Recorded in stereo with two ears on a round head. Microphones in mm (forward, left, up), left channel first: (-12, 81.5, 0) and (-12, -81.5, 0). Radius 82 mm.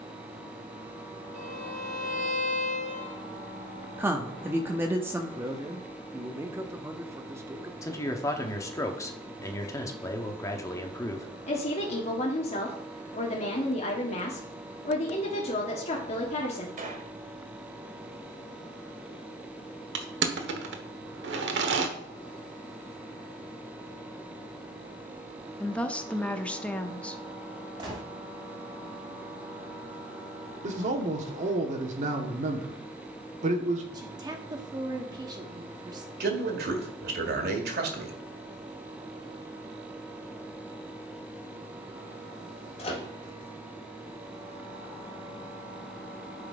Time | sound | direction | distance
1.3 | a violin | 75° right (ahead or behind) | 5 m
4.0 | a woman speaking | 10° right (ahead or behind) | 0.9 m
5.3 | a man speaking | 15° right (ahead or behind) | 0.7 m
7.8 | a man speaking | 15° left (ahead or behind) | 1.0 m
11.5 | a woman speaking | 35° left (ahead or behind) | 1.1 m
16.8 | a gunshot | 45° right (ahead or behind) | 1.8 m
19.9 | crushing | 70° right (ahead or behind) | 1.1 m
25.6 | a woman speaking | 5° left (ahead or behind) | 0.7 m
27.8 | a gunshot | 25° right (ahead or behind) | 1.8 m
30.6 | a man speaking | 40° right (ahead or behind) | 1.2 m
33.9 | a woman speaking | 25° right (ahead or behind) | 1.3 m
36.2 | a man speaking | 60° right (ahead or behind) | 1.8 m
42.8 | a microwave | 35° left (ahead or behind) | 1.4 m